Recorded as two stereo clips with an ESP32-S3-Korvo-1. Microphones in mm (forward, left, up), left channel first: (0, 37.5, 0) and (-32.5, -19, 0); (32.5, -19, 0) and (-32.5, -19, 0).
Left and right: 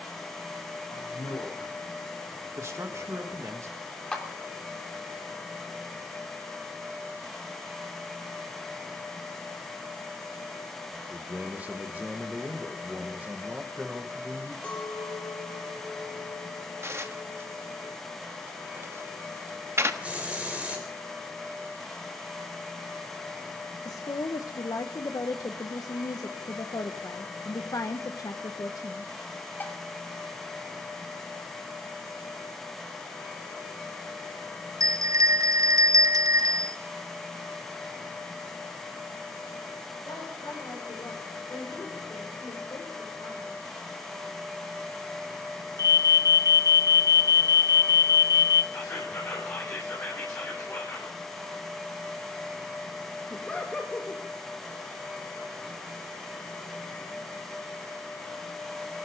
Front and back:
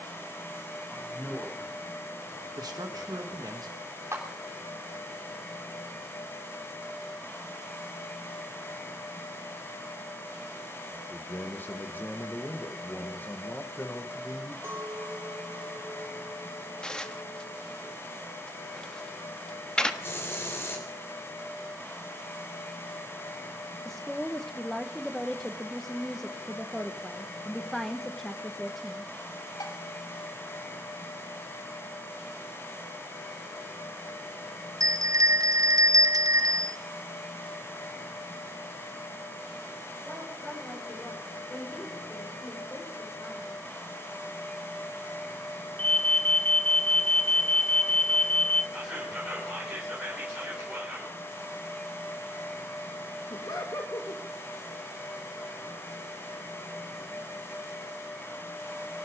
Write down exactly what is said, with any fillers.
Ignore the structure of the neck. Join us and examine the window. One is unlocked and all convenient. The school is to be largely devoted to producing music for the photoplay, in defiance of Chapter fourteen. Well, some likely don't. When Jesus came, he was supposed to be fine.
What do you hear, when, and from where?
0.9 s a man speaking: 80° left, 3 m
2.6 s a man speaking: 165° right, 1.4 m
4.1 s a clap: 135° left, 3 m
10.9 s a man speaking: 60° right, 1.5 m
14.6 s a clink: 125° left, 4.5 m
16.8 s dishes clattering: 75° right, 1.1 m
20.0 s a hiss: 50° right, 3 m
23.9 s a woman speaking: 85° left, 1.0 m
29.6 s dishes clattering: straight ahead, 2.5 m
34.8 s a bell: 155° right, 0.6 m
40.0 s a woman speaking: 60° left, 5.5 m
45.8 s an alarm: 70° left, 0.7 m
48.7 s whispering: 100° left, 4 m
53.3 s laughter: 15° right, 2.5 m